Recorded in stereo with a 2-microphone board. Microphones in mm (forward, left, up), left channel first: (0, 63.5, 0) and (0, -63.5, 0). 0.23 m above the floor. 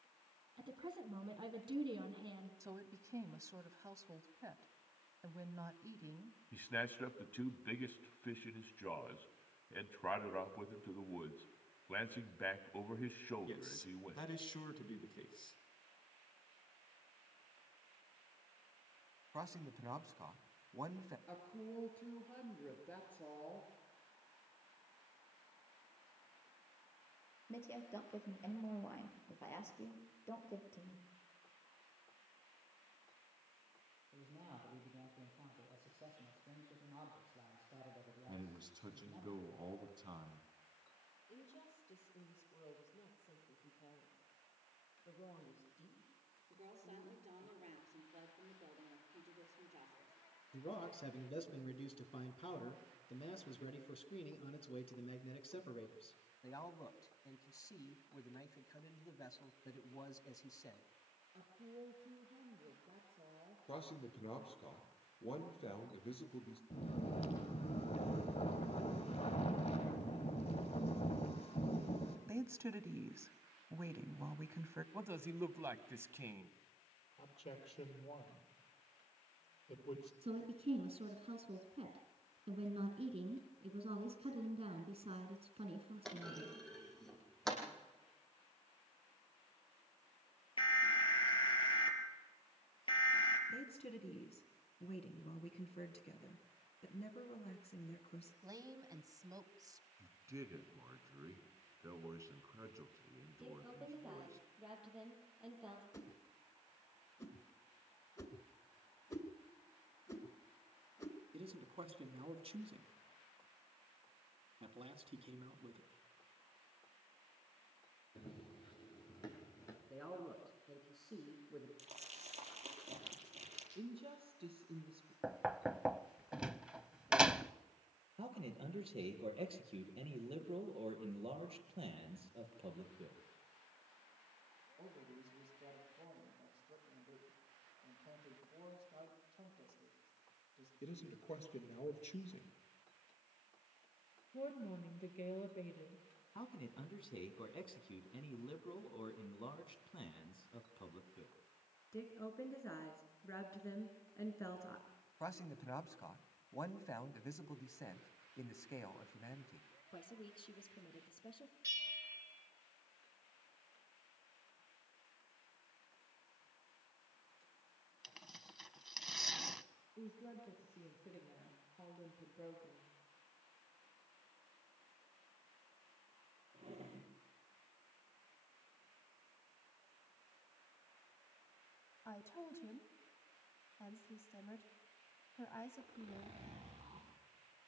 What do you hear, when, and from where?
0.6 s a woman speaking: 40° right (ahead or behind), 2.5 m
2.6 s a woman speaking: 25° right (ahead or behind), 1.0 m
6.5 s a man speaking: 15° left (ahead or behind), 1.6 m
13.5 s a man speaking: 45° left (ahead or behind), 2 m
19.3 s a man speaking: 30° right (ahead or behind), 1.2 m
21.3 s a woman speaking: 10° left (ahead or behind), 4.5 m
27.5 s a woman speaking: 20° left (ahead or behind), 4.5 m
34.1 s a man speaking: 25° right (ahead or behind), 6 m
38.3 s a man speaking: 40° right (ahead or behind), 1.7 m
41.3 s a woman speaking: 70° left (ahead or behind), 8.5 m
46.5 s a woman speaking: 65° right (ahead or behind), 4.5 m
50.5 s a man speaking: 50° left (ahead or behind), 3.5 m
56.4 s a man speaking: 30° left (ahead or behind), 1.4 m
61.3 s a woman speaking: 60° right (ahead or behind), 3 m
63.7 s a man speaking: 50° left (ahead or behind), 3.5 m
66.7 s snoring: 60° left (ahead or behind), 5.5 m
72.3 s a woman speaking: 20° right (ahead or behind), 1.1 m
74.9 s a man speaking: 20° right (ahead or behind), 1.1 m
77.2 s a man speaking: 65° left (ahead or behind), 5.5 m
80.2 s a woman speaking: 55° right (ahead or behind), 2.5 m
86.0 s a clunk: 5° left (ahead or behind), 5.5 m
90.6 s an alarm: 45° left (ahead or behind), 4 m
93.5 s a woman speaking: 60° left (ahead or behind), 2.5 m
98.4 s a woman speaking: 30° right (ahead or behind), 1.3 m
100.0 s a man speaking: 25° right (ahead or behind), 3 m
103.4 s a woman speaking: 10° right (ahead or behind), 8 m
105.9 s a whoosh: 30° left (ahead or behind), 2.5 m
111.3 s a man speaking: 55° right (ahead or behind), 2 m
118.2 s running footsteps: 50° left (ahead or behind), 4 m; by 119.8 s 25° left (ahead or behind), 4 m
119.9 s a man speaking: centre (ahead or behind), 3.5 m
121.8 s crumpling: 60° right (ahead or behind), 7 m
123.8 s a woman speaking: 55° right (ahead or behind), 2.5 m
125.2 s knocking: 5° right (ahead or behind), 0.7 m
128.2 s a man speaking: 50° right (ahead or behind), 4 m
134.8 s a man speaking: 50° right (ahead or behind), 10 m
140.8 s a man speaking: 65° left (ahead or behind), 3 m
144.3 s a woman speaking: 70° left (ahead or behind), 4 m
146.3 s a man speaking: 45° left (ahead or behind), 2.5 m
151.9 s a woman speaking: 25° left (ahead or behind), 3.5 m
155.2 s a man speaking: 25° left (ahead or behind), 1.2 m
159.9 s a woman speaking: 45° left (ahead or behind), 2.5 m
161.6 s a bell: 25° right (ahead or behind), 3.5 m
168.0 s tearing paper: centre (ahead or behind), 0.8 m
170.0 s a woman speaking: 20° left (ahead or behind), 4 m
176.5 s a drawer: 50° right (ahead or behind), 6 m
182.1 s a woman speaking: 20° left (ahead or behind), 1.2 m
185.8 s a zipper: 40° right (ahead or behind), 8.5 m